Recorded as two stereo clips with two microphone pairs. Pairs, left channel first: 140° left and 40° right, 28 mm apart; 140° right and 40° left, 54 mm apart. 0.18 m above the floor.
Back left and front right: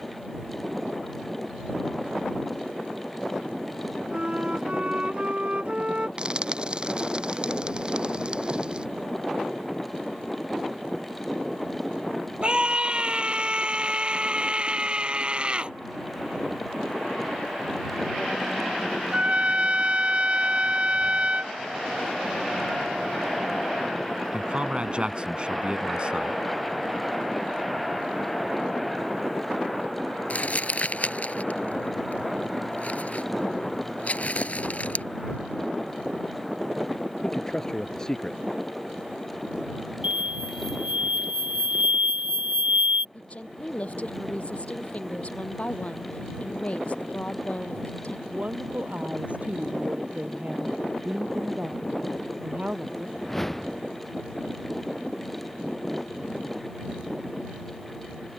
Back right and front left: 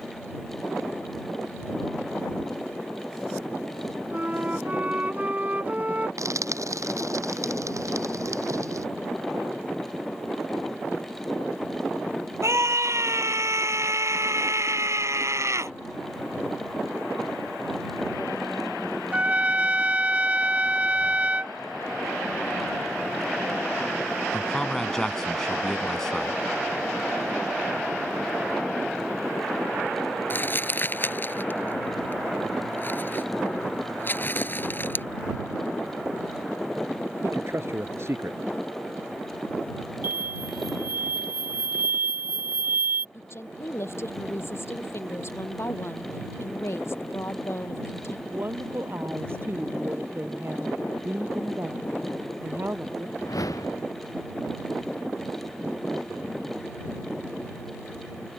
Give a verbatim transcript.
Comrade Jackson shall be at my side. You can trust her with the secret. He gently lifted the resisting fingers one by one and raised the broad bone of the wonderful eyes to the little green hair, deep and dark, and held up with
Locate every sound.
4.1 s a flute: 10° right
6.2 s frying: 20° left
12.4 s a scream: 15° left
19.1 s a trumpet: 15° right
24.3 s a man speaking: 65° right
30.3 s crumpling: 170° left
37.2 s a man speaking: 75° left
40.0 s an explosion: 10° right
43.1 s a woman speaking: straight behind
48.3 s a woman speaking: 5° right
53.2 s a whoosh: 135° right